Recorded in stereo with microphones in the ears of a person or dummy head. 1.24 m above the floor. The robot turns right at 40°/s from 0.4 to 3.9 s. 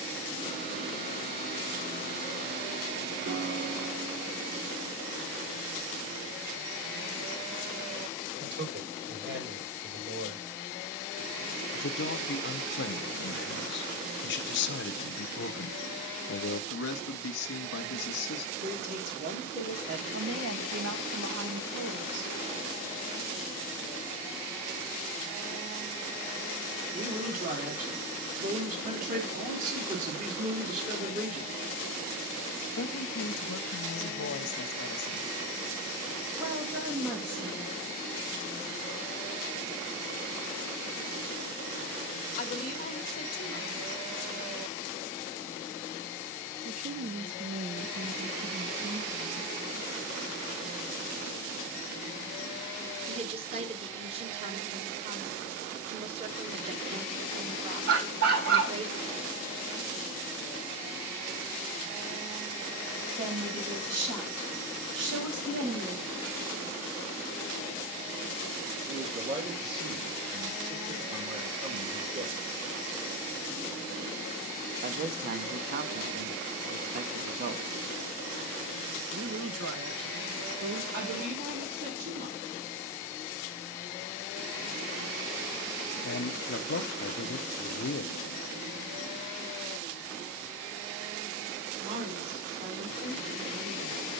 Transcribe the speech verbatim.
took it and handed it to the boy. If a dog be unclaimed in the house, he should decidedly be broken, although if the rest would be seen by his assistant. For he takes one thing that from the end came out from behind pillars. We will try it. Drones penetrate all secrets of these newly discovered regions. Every page working as a boy, says Edison. Well done, my son. I believe I have said too much. The children asked Mary what the other equipment came from. He had just cited the ancient town of Mesopotamia and was circling the gigantic plain of rocks with engravings. Then they began to shout, "Show us the enemy!" He was delighted to see me and insisted on my becoming his guest. By this time, he counted on an expected result. We will try it. I believe I have said too much. And Laploshka did it really well. Marius, triumphant and relieved,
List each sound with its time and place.
3.3 s a guitar: 75° right (ahead or behind), 4.5 m; by 5.6 s 55° right (ahead or behind), 4.5 m
8.4 s a man speaking: 60° right (ahead or behind), 5 m
11.7 s a man speaking: 55° left (ahead or behind), 1.0 m
16.7 s a man speaking: 75° left (ahead or behind), 1.3 m
18.6 s a man speaking: 55° right (ahead or behind), 3 m
20.1 s a woman speaking: 80° right, 1.4 m
26.9 s a man speaking: 50° right (ahead or behind), 3 m
32.8 s a woman speaking: 85° left, 1.0 m
36.4 s a woman speaking: 15° right (ahead or behind), 1.8 m
42.4 s a woman speaking: 45° left (ahead or behind), 1.5 m
46.6 s a woman speaking: 45° right (ahead or behind), 0.8 m
53.1 s a woman speaking: 35° right (ahead or behind), 1.6 m
57.9 s a dog barking: 60° right (ahead or behind), 1.6 m
63.2 s a woman speaking: 85° right, 6 m
68.9 s a man speaking: 35° right (ahead or behind), 1.9 m
74.8 s a man speaking: 50° right (ahead or behind), 1.3 m
79.1 s a man speaking: 75° right (ahead or behind), 1.4 m
80.9 s a woman speaking: 70° right (ahead or behind), 3 m
86.0 s a man speaking: 55° left (ahead or behind), 0.8 m
91.8 s a woman speaking: 40° right (ahead or behind), 4.5 m